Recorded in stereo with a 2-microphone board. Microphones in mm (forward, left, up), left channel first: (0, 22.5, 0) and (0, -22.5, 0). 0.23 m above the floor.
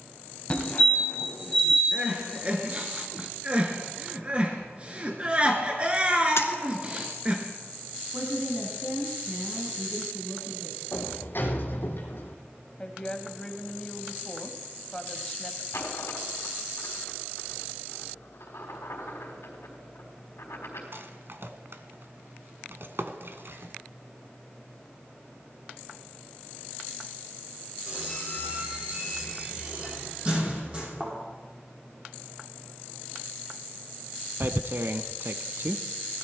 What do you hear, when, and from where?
0.5 s a fire alarm: 30° left (ahead or behind), 2 m
1.9 s crying: 30° right (ahead or behind), 2 m
6.4 s a dropped coin: 75° left (ahead or behind), 0.9 m
8.1 s a woman speaking: 50° right (ahead or behind), 1.8 m
10.9 s a sliding door: 55° left (ahead or behind), 1.7 m
12.8 s a woman speaking: 20° left (ahead or behind), 1.0 m
15.7 s a dropped coin: 80° left, 4.5 m
20.9 s a rattle: 65° right (ahead or behind), 0.9 m
27.9 s a squeak: 30° right (ahead or behind), 7.5 m
31.0 s a thud: 20° right (ahead or behind), 5.5 m
34.4 s tearing paper: 60° right (ahead or behind), 0.5 m